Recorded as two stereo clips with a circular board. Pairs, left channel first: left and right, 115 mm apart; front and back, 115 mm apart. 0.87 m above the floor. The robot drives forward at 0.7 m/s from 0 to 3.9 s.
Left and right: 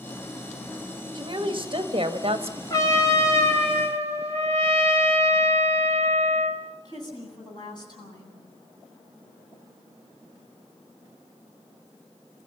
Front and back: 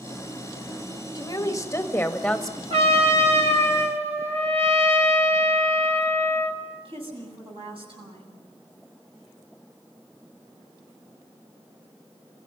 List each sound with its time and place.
1.1 s a woman speaking: 50° right, 1.7 m; by 2.6 s 90° right, 1.4 m
2.7 s a trumpet: 150° left, 3 m; by 6.6 s 155° left, 4 m
6.8 s a woman speaking: 140° left, 8 m